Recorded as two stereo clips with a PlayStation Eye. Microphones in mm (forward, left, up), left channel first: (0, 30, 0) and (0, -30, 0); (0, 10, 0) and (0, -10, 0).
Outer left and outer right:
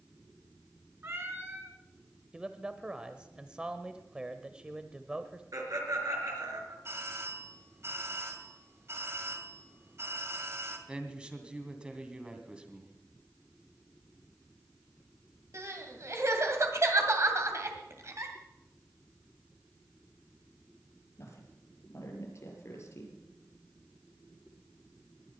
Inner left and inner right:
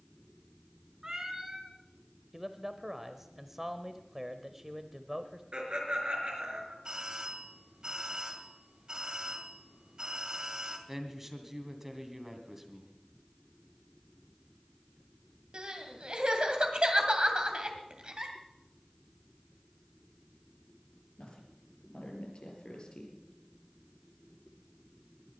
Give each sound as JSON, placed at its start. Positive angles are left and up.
{"t": 1.0, "sound": "a cat meowing", "side_deg": -40, "distance_m": 2.0}
{"t": 2.3, "sound": "a man speaking", "side_deg": -15, "distance_m": 0.9}
{"t": 5.5, "sound": "laughter", "side_deg": -65, "distance_m": 4.5}
{"t": 6.8, "sound": "a doorbell", "side_deg": -45, "distance_m": 2.0}
{"t": 10.9, "sound": "a man speaking", "side_deg": -15, "distance_m": 2.5}
{"t": 15.5, "sound": "crying", "side_deg": -50, "distance_m": 2.0}
{"t": 21.2, "sound": "a woman speaking", "side_deg": 50, "distance_m": 5.5}